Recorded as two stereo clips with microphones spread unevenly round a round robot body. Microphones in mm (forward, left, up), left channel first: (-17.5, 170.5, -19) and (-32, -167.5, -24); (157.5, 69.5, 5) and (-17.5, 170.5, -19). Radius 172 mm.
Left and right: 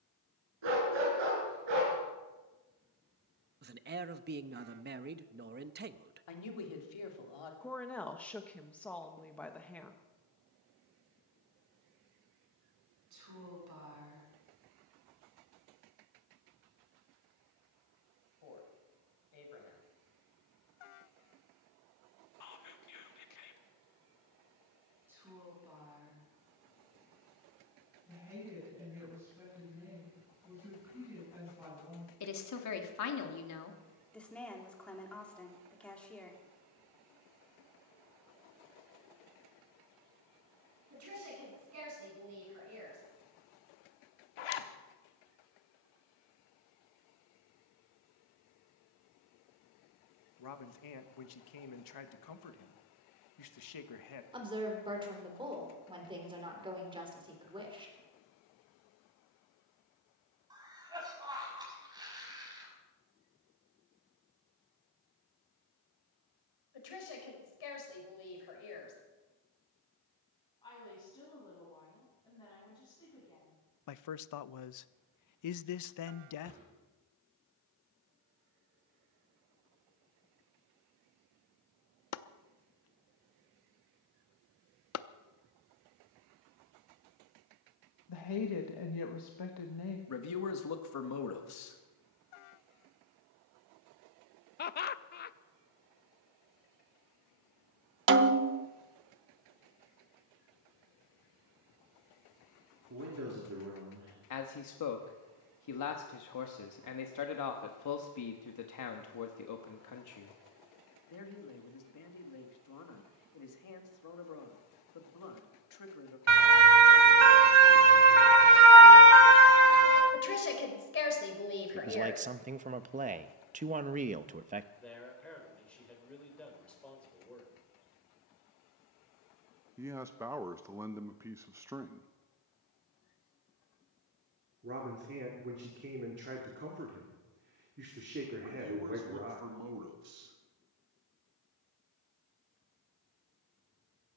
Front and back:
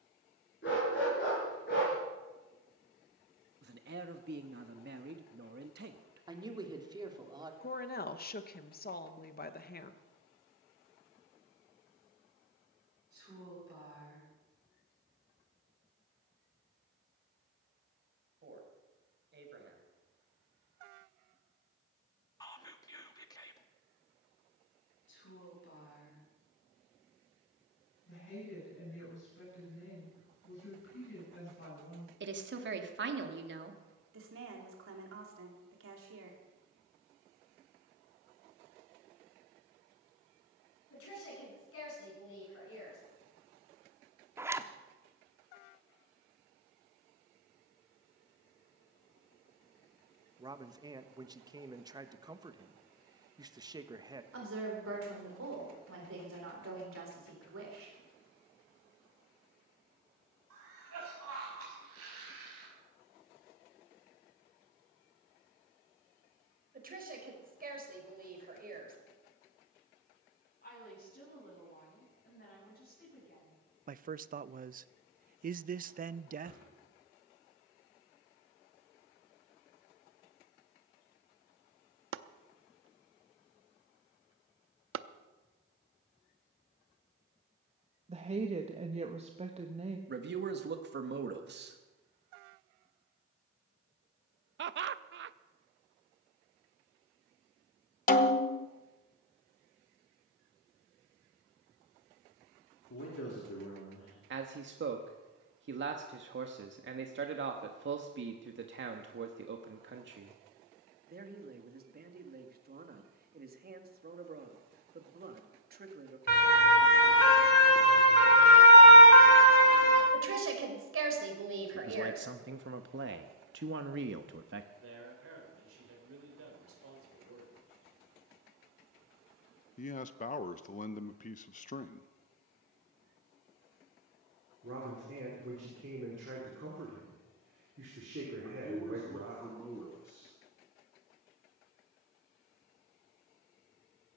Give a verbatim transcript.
with an air of being neither married nor entangled. I knew we had fearful odd. Coronel shook him solemnly by the hand. Toolbar. Four. Abraham. Toolbar. The hated and yet respected name was repeated as by one. It is still very final, you know. This man was Clement Austin, the cashier. Patricia can scarcely believe her ears. Robin's aunt, when she came and tried to comfort him, used to shake her head. Observe Bertram the Bull when things are not going just as he could wish. Patricia can scarcely believe her ears. I lay still a little while, and then I went to sleep again. My first thought was, is this then death? The hated and yet respected name. Reviewers look for motives. Windows of the room. As he spoke, he lashed his horses, and they started off at full speed through the town towards the open country. There he lay with his bandy legs drawn up and his hands thrown abroad, the blood trickling across. Patricia could scarcely believe her ears. It was like something from a play, too unreal to affect. There, apparently, she had really done responsible work. He asked Bowers to lend him a piece of string. Robin's aunt, when she came and tried to comfort him, used to shake her head and wag her eyes.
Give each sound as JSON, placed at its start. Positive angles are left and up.
{"t": 0.6, "sound": "a dog barking", "azimuth_deg": -90, "distance_m": 5.5}
{"t": 3.6, "sound": "a man speaking", "azimuth_deg": -155, "distance_m": 0.7}
{"t": 6.3, "sound": "a man speaking", "azimuth_deg": 80, "distance_m": 2.5}
{"t": 7.6, "sound": "a woman speaking", "azimuth_deg": 0, "distance_m": 1.0}
{"t": 13.1, "sound": "a woman speaking", "azimuth_deg": -130, "distance_m": 9.5}
{"t": 18.4, "sound": "a man speaking", "azimuth_deg": 120, "distance_m": 4.5}
{"t": 22.4, "sound": "whispering", "azimuth_deg": 45, "distance_m": 1.8}
{"t": 25.1, "sound": "a woman speaking", "azimuth_deg": -10, "distance_m": 8.0}
{"t": 28.1, "sound": "a woman speaking", "azimuth_deg": -10, "distance_m": 9.0}
{"t": 32.2, "sound": "a woman speaking", "azimuth_deg": 130, "distance_m": 2.0}
{"t": 34.1, "sound": "a woman speaking", "azimuth_deg": 175, "distance_m": 2.5}
{"t": 40.9, "sound": "a woman speaking", "azimuth_deg": -45, "distance_m": 8.5}
{"t": 44.4, "sound": "a zipper", "azimuth_deg": 70, "distance_m": 1.3}
{"t": 50.4, "sound": "a man speaking", "azimuth_deg": 90, "distance_m": 1.3}
{"t": 54.3, "sound": "a woman speaking", "azimuth_deg": -170, "distance_m": 3.5}
{"t": 60.5, "sound": "a cough", "azimuth_deg": -170, "distance_m": 5.5}
{"t": 66.7, "sound": "a woman speaking", "azimuth_deg": 105, "distance_m": 5.0}
{"t": 70.6, "sound": "a woman speaking", "azimuth_deg": 10, "distance_m": 8.0}
{"t": 73.9, "sound": "a man speaking", "azimuth_deg": 115, "distance_m": 0.5}
{"t": 76.5, "sound": "a drawer", "azimuth_deg": -160, "distance_m": 5.0}
{"t": 82.1, "sound": "chopping", "azimuth_deg": 135, "distance_m": 0.7}
{"t": 88.1, "sound": "a woman speaking", "azimuth_deg": 100, "distance_m": 1.3}
{"t": 90.1, "sound": "a man speaking", "azimuth_deg": 125, "distance_m": 1.3}
{"t": 94.6, "sound": "laughter", "azimuth_deg": 150, "distance_m": 0.6}
{"t": 98.1, "sound": "a snare drum", "azimuth_deg": -45, "distance_m": 0.6}
{"t": 102.9, "sound": "a man speaking", "azimuth_deg": -45, "distance_m": 2.5}
{"t": 104.3, "sound": "a man speaking", "azimuth_deg": 125, "distance_m": 1.2}
{"t": 111.1, "sound": "a man speaking", "azimuth_deg": 120, "distance_m": 2.0}
{"t": 116.3, "sound": "a siren", "azimuth_deg": -100, "distance_m": 2.5}
{"t": 120.1, "sound": "a woman speaking", "azimuth_deg": 145, "distance_m": 3.5}
{"t": 121.7, "sound": "a man speaking", "azimuth_deg": -160, "distance_m": 0.6}
{"t": 124.8, "sound": "a man speaking", "azimuth_deg": 175, "distance_m": 3.5}
{"t": 129.8, "sound": "a man speaking", "azimuth_deg": -20, "distance_m": 0.6}
{"t": 134.6, "sound": "a man speaking", "azimuth_deg": -155, "distance_m": 2.0}
{"t": 138.4, "sound": "a man speaking", "azimuth_deg": -115, "distance_m": 1.7}